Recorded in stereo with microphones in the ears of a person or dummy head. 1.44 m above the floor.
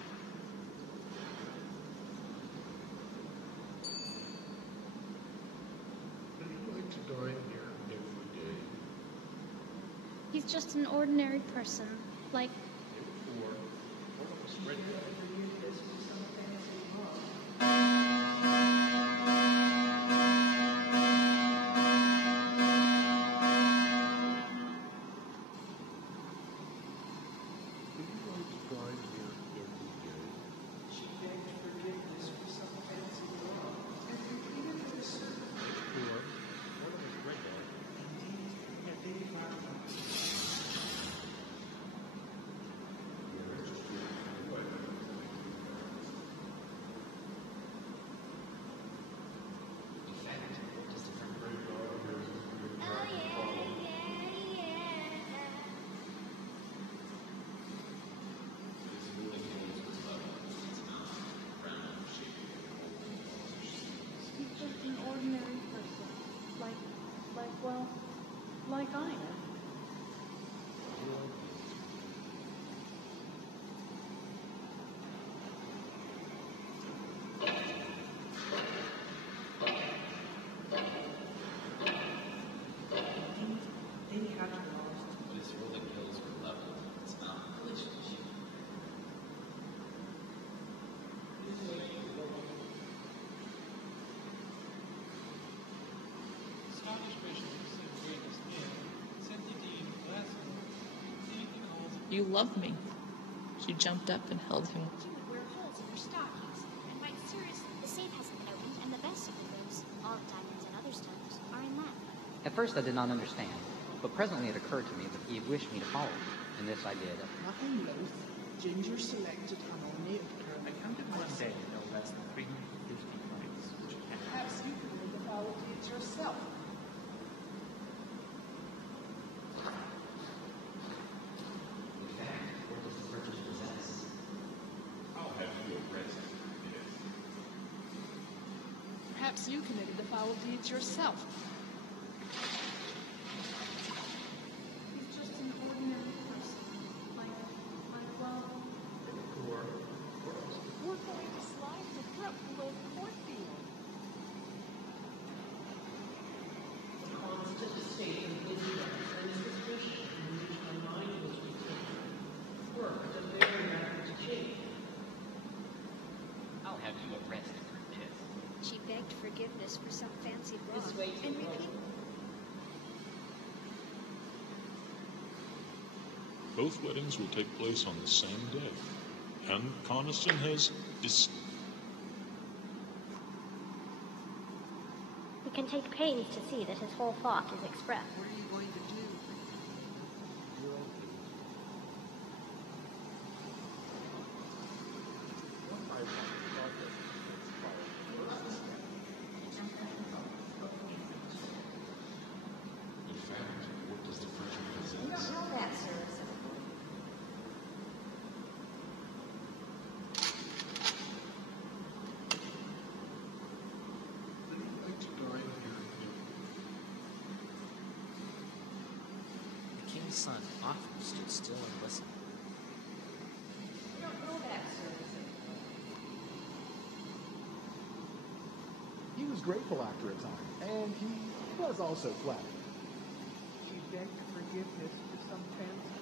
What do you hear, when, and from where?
3.8 s a bicycle bell: 30° left (ahead or behind), 8 m
6.4 s a man speaking: 10° right (ahead or behind), 5 m
10.3 s a woman speaking: 55° right (ahead or behind), 0.6 m
12.9 s a man speaking: 60° right (ahead or behind), 2.0 m
14.5 s a woman speaking: 75° left (ahead or behind), 2.5 m
17.6 s a fire alarm: 55° left (ahead or behind), 6 m
28.0 s a man speaking: 5° right (ahead or behind), 0.9 m
30.9 s a woman speaking: 75° left (ahead or behind), 4 m
35.6 s a man speaking: 65° left (ahead or behind), 0.6 m
38.0 s a man speaking: 45° left (ahead or behind), 8.5 m
39.9 s tearing paper: 45° left (ahead or behind), 5.5 m
43.3 s a man speaking: 40° left (ahead or behind), 7.5 m
50.1 s a man speaking: 30° left (ahead or behind), 5 m
51.4 s a man speaking: 5° right (ahead or behind), 7 m
52.8 s singing: 40° right (ahead or behind), 1.5 m
58.9 s a man speaking: 60° left (ahead or behind), 3 m
64.4 s a woman speaking: 5° right (ahead or behind), 1.0 m
70.9 s a man speaking: 40° left (ahead or behind), 0.9 m
77.4 s ticking: 75° left (ahead or behind), 4 m
83.1 s a man speaking: 55° right (ahead or behind), 3 m
85.3 s a man speaking: 35° left (ahead or behind), 6.5 m
87.5 s a woman speaking: 60° left (ahead or behind), 8.5 m
91.4 s a man speaking: 15° left (ahead or behind), 8 m
96.7 s a man speaking: 45° left (ahead or behind), 2 m
102.1 s a woman speaking: 40° left (ahead or behind), 0.5 m
105.0 s a woman speaking: 50° left (ahead or behind), 1.3 m
107.8 s a woman speaking: 85° right, 0.7 m
112.5 s a man speaking: centre (ahead or behind), 0.6 m
117.4 s a woman speaking: 55° right (ahead or behind), 1.2 m
120.6 s a man speaking: 45° left (ahead or behind), 1.3 m
124.3 s a woman speaking: 20° left (ahead or behind), 3 m
129.5 s footsteps: 65° left (ahead or behind), 3.5 m; by 131.6 s 45° left (ahead or behind), 3 m
132.0 s a man speaking: 15° left (ahead or behind), 5 m
135.2 s a man speaking: 15° left (ahead or behind), 2.5 m
139.2 s a woman speaking: 55° left (ahead or behind), 0.7 m
142.0 s a splash: centre (ahead or behind), 2.5 m
144.9 s a woman speaking: 85° left, 2.5 m
149.0 s a man speaking: 20° right (ahead or behind), 5 m
150.8 s a woman speaking: centre (ahead or behind), 1.1 m
157.0 s a woman speaking: 20° left (ahead or behind), 7 m
163.4 s tapping: 40° left (ahead or behind), 0.9 m
166.6 s a man speaking: 5° right (ahead or behind), 2 m
168.6 s a woman speaking: 55° left (ahead or behind), 0.6 m
170.7 s a man speaking: 10° left (ahead or behind), 3 m
176.6 s a man speaking: 35° left (ahead or behind), 0.7 m
180.3 s tapping: 45° right (ahead or behind), 0.5 m
185.4 s a woman speaking: 5° left (ahead or behind), 0.6 m
188.1 s a woman speaking: 70° left (ahead or behind), 0.9 m
190.5 s a man speaking: 60° right (ahead or behind), 0.6 m
195.7 s a man speaking: 75° right (ahead or behind), 1.2 m
198.1 s a woman speaking: 65° left (ahead or behind), 6 m
203.1 s a man speaking: 30° left (ahead or behind), 4 m
205.0 s a woman speaking: 20° left (ahead or behind), 2.5 m
210.1 s a rattle: 55° right (ahead or behind), 1.4 m
214.5 s a man speaking: 75° left (ahead or behind), 2.5 m
219.8 s a man speaking: 65° left (ahead or behind), 0.7 m
223.9 s a woman speaking: 10° left (ahead or behind), 7.5 m
229.2 s a man speaking: 5° right (ahead or behind), 0.7 m
233.6 s a woman speaking: 15° left (ahead or behind), 0.7 m